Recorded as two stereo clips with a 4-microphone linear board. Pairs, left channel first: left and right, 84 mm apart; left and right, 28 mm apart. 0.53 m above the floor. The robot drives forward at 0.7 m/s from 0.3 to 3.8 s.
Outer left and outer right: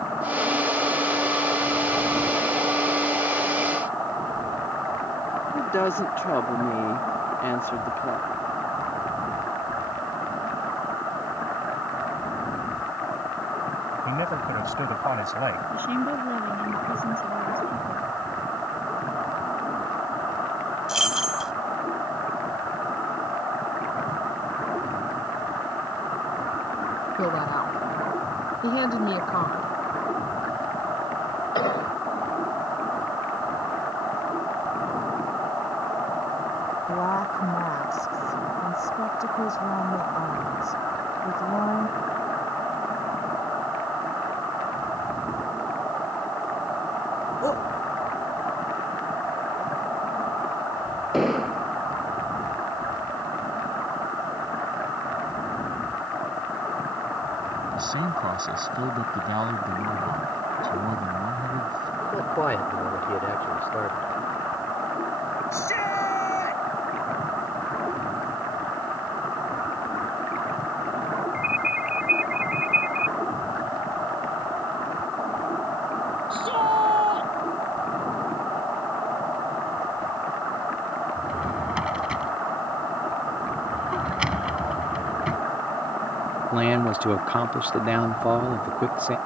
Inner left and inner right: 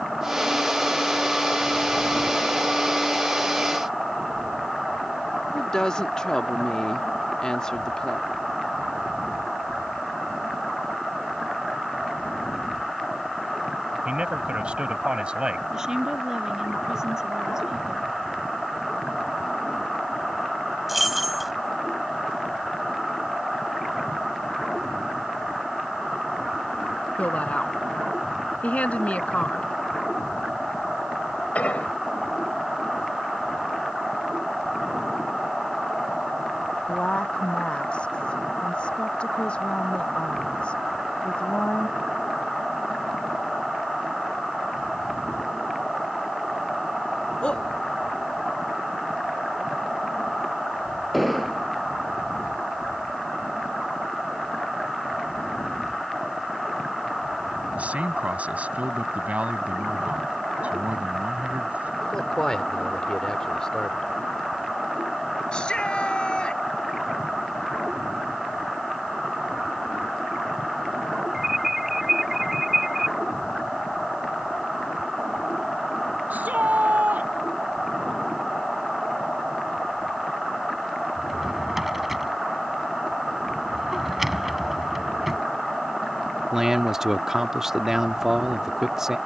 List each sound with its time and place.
5.5 s a woman speaking: 25° left (ahead or behind)
14.1 s a man speaking: 45° right (ahead or behind)
15.7 s a woman speaking: 25° right (ahead or behind)
20.9 s keys jangling: 5° right (ahead or behind)
27.2 s a woman speaking: 55° left (ahead or behind)
31.6 s an explosion: 60° left (ahead or behind)
36.9 s a woman speaking: 40° left (ahead or behind)
47.4 s a shout: 35° left (ahead or behind)
51.1 s an explosion: 5° right (ahead or behind)
57.8 s a man speaking: 60° right (ahead or behind)
62.0 s a man speaking: 25° left (ahead or behind)
65.5 s a shout: 35° left (ahead or behind)
71.3 s an alarm: 10° right (ahead or behind)
76.3 s a shout: 85° right
81.2 s a drawer: 10° right (ahead or behind)
86.5 s a man speaking: 20° right (ahead or behind)